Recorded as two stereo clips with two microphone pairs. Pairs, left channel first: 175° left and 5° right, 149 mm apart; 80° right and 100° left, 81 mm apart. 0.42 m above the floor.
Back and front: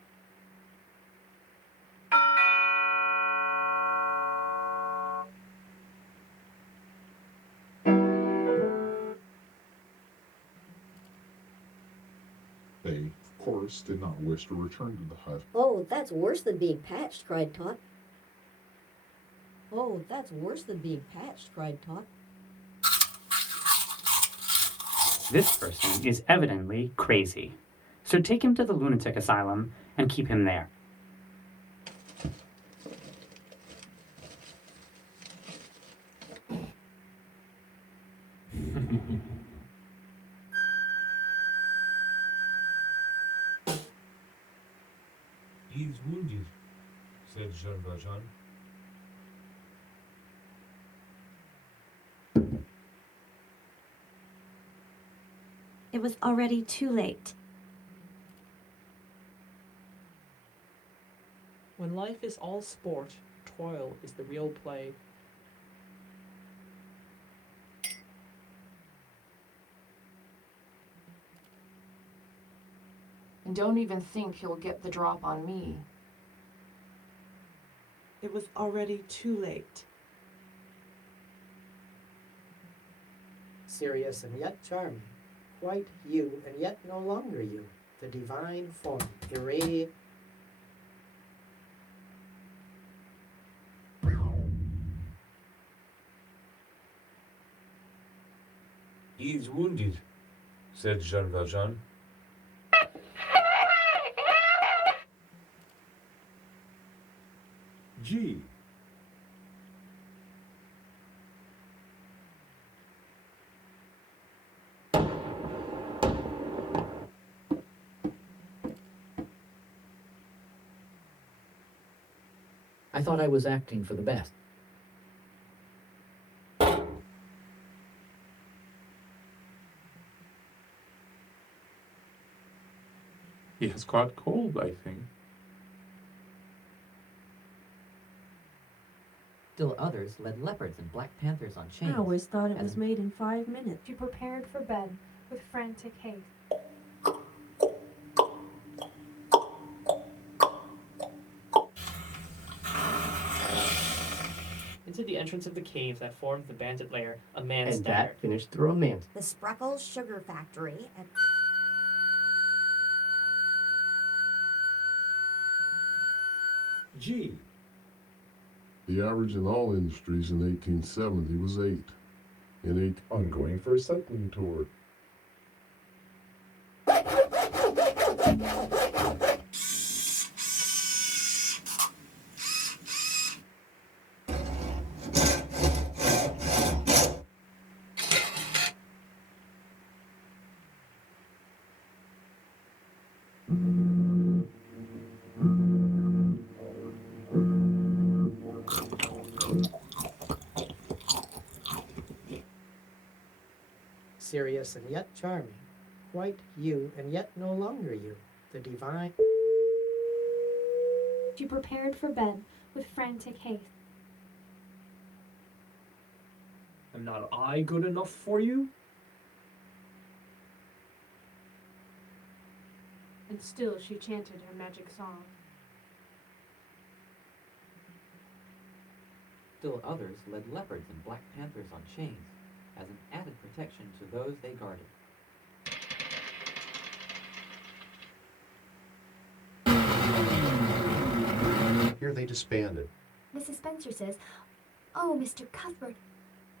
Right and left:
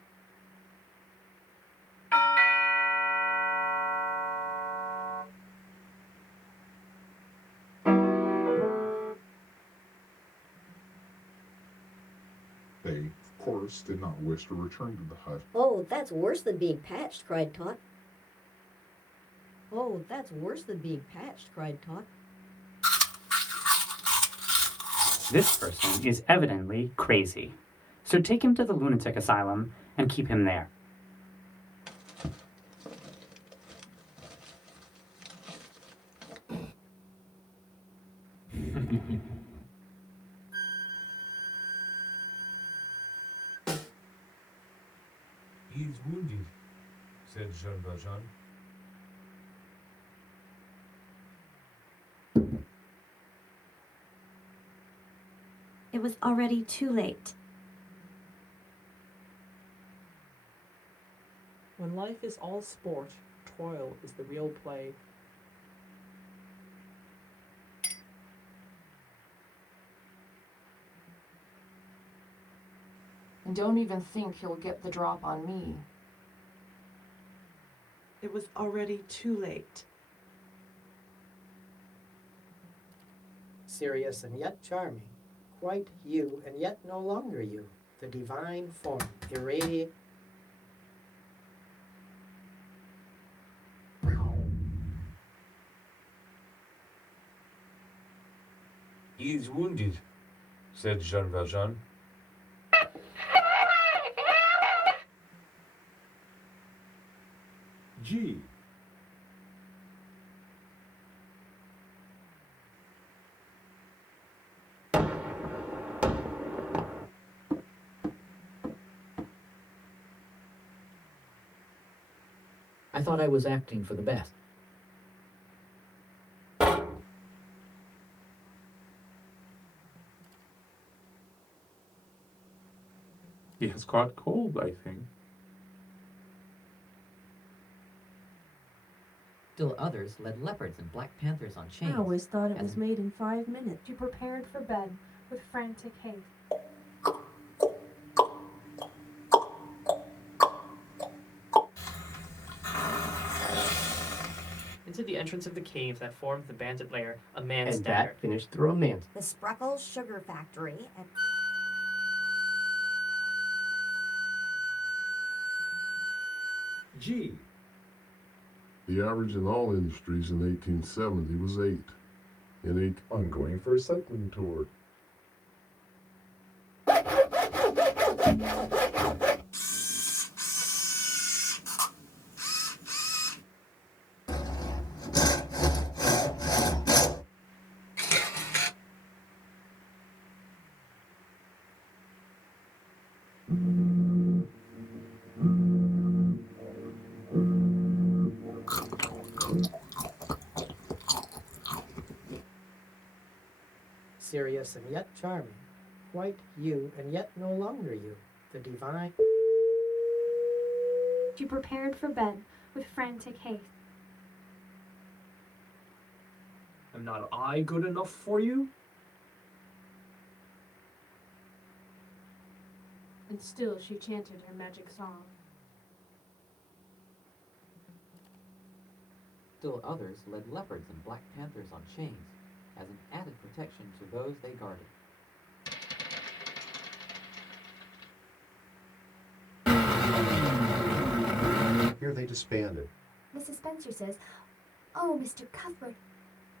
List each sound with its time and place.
2.1 s a doorbell: 55° right, 1.4 m
7.8 s a piano: straight behind, 0.6 m
12.8 s a man speaking: 45° right, 1.2 m
15.5 s a woman speaking: 25° left, 1.2 m
19.7 s a woman speaking: 15° right, 0.9 m
22.8 s chewing: 5° right, 1.7 m
25.3 s a man speaking: 115° right, 0.9 m
31.9 s a drawer: 20° left, 0.7 m
36.5 s a whoosh: 5° left, 1.9 m
38.5 s laughter: 135° right, 0.8 m
40.5 s a flute: 65° left, 0.8 m
43.7 s a snare drum: straight ahead, 1.3 m
45.7 s a man speaking: 5° right, 2.0 m
52.4 s a thud: 90° left, 0.8 m
55.9 s a woman speaking: 115° right, 0.9 m
61.8 s a woman speaking: 90° left, 0.9 m
67.8 s a clink: 15° right, 1.5 m
73.5 s a woman speaking: 60° right, 1.8 m
78.2 s a woman speaking: 10° right, 1.4 m
83.7 s a man speaking: 155° right, 1.2 m
88.8 s a zipper: 175° right, 0.6 m
94.0 s an explosion: 75° right, 1.9 m
99.2 s a man speaking: 10° right, 1.8 m
102.7 s a scream: 60° left, 0.9 m
108.0 s a man speaking: 135° left, 1.5 m
114.9 s a gunshot: 30° left, 0.7 m
117.5 s footsteps: 40° left, 0.7 m; by 119.3 s straight ahead, 1.5 m
122.9 s a man speaking: 55° left, 1.4 m
126.6 s knocking: 25° left, 0.9 m
133.6 s a man speaking: 90° right, 0.9 m
139.6 s a man speaking: straight ahead, 1.2 m
141.8 s a woman speaking: 115° left, 1.0 m
143.8 s a woman speaking: 65° right, 1.9 m
146.5 s ticking: 30° right, 1.0 m
151.8 s a hiss: 30° right, 1.1 m
154.9 s a man speaking: 5° left, 1.2 m
157.7 s a man speaking: 50° right, 1.0 m
159.2 s a woman speaking: 55° right, 0.9 m
161.2 s a flute: 85° left, 0.6 m
166.9 s a man speaking: 10° right, 1.4 m
168.9 s a man speaking: 30° right, 1.9 m
173.1 s a man speaking: 60° right, 1.7 m
176.9 s scissors: 135° right, 1.1 m
179.5 s a camera shutter: 25° right, 0.9 m
184.3 s sawing: 45° right, 0.6 m
188.0 s a camera shutter: 40° right, 0.9 m
193.5 s a phone buzzing: 85° left, 0.5 m
198.7 s chewing: 40° right, 0.6 m
204.2 s a man speaking: 105° left, 0.8 m
209.2 s an alarm: 120° right, 1.6 m
211.4 s a woman speaking: 175° left, 1.0 m
216.9 s a man speaking: 10° left, 1.7 m
223.3 s a woman speaking: 105° right, 1.2 m
229.6 s a man speaking: 85° right, 1.0 m
235.7 s a rattle: 75° right, 1.8 m
239.7 s a drill: 15° left, 1.6 m
242.0 s a man speaking: 85° left, 1.2 m
243.3 s a woman speaking: 80° left, 1.5 m